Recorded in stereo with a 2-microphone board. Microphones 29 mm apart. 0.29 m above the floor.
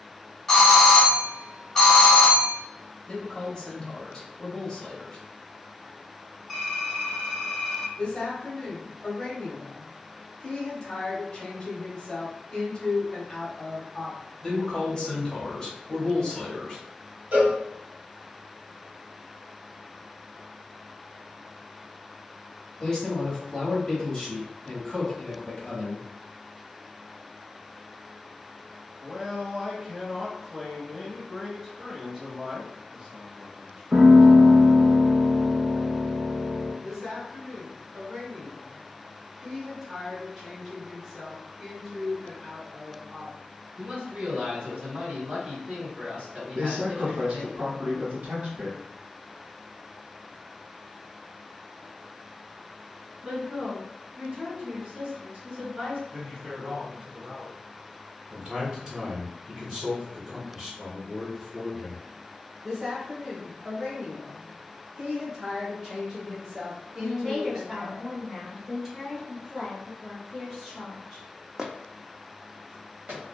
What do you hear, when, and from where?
0.5 s a doorbell: 15° left (ahead or behind), 1.3 m
3.1 s a man speaking: 20° left (ahead or behind), 1.0 m
6.5 s typing on a keyboard: 5° right (ahead or behind), 1.4 m
8.0 s a woman speaking: 30° left (ahead or behind), 1.0 m
14.4 s a man speaking: 30° left (ahead or behind), 1.2 m
17.3 s a cowbell: 60° right (ahead or behind), 1.0 m
22.8 s a man speaking: 25° left (ahead or behind), 1.1 m
29.0 s a man speaking: 20° right (ahead or behind), 0.9 m
33.9 s a piano: 25° right (ahead or behind), 1.1 m
36.8 s a woman speaking: 15° right (ahead or behind), 2.0 m
43.8 s a man speaking: 45° right (ahead or behind), 1.4 m
46.5 s a man speaking: 50° right (ahead or behind), 1.6 m
53.2 s a woman speaking: 45° right (ahead or behind), 1.7 m
56.1 s a man speaking: 40° right (ahead or behind), 1.7 m
58.3 s a man speaking: 20° right (ahead or behind), 1.9 m
62.6 s a woman speaking: 20° right (ahead or behind), 1.0 m
67.0 s a woman speaking: 15° right (ahead or behind), 1.2 m
71.6 s footsteps: 20° right (ahead or behind), 0.5 m; by 73.2 s 65° right (ahead or behind), 1.8 m